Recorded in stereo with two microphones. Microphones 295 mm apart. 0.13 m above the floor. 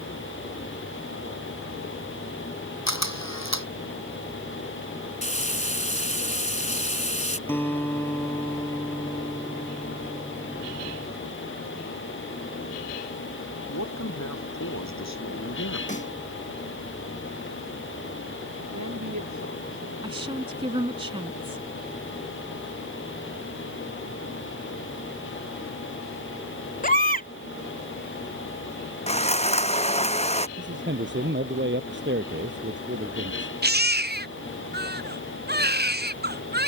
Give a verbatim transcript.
What can have caused the slowing down? I shan't give him a chance. Missus Henderson led the way up the staircase, which would have been...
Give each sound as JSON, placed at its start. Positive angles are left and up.
{"t": 2.9, "sound": "a camera shutter", "side_deg": 65}
{"t": 5.2, "sound": "frying", "side_deg": 25}
{"t": 7.5, "sound": "a guitar", "side_deg": 5}
{"t": 13.7, "sound": "a man speaking", "side_deg": 65}
{"t": 15.9, "sound": "a snare drum", "side_deg": 25}
{"t": 18.7, "sound": "a woman speaking", "side_deg": -80}
{"t": 20.0, "sound": "a woman speaking", "side_deg": -20}
{"t": 26.8, "sound": "a baby crying", "side_deg": 30}
{"t": 29.1, "sound": "sawing", "side_deg": 20}
{"t": 30.6, "sound": "a man speaking", "side_deg": -40}
{"t": 33.6, "sound": "a baby crying", "side_deg": -35}